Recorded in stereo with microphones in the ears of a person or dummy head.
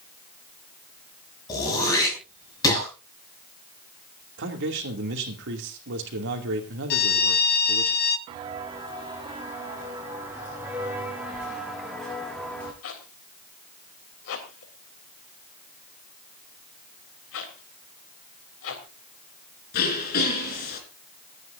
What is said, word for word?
The congregation of the mission priests was to inaugurate another good work for which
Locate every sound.
1.5 s throat clearing: 20° left (ahead or behind), 7 m
4.4 s a man speaking: 65° right (ahead or behind), 2.5 m
6.9 s a violin: 50° left (ahead or behind), 0.6 m
8.3 s footsteps: 25° right (ahead or behind), 7 m; by 12.7 s 10° left (ahead or behind), 4 m
12.8 s a zipper: 80° left, 3 m
19.7 s throat clearing: 55° left (ahead or behind), 3 m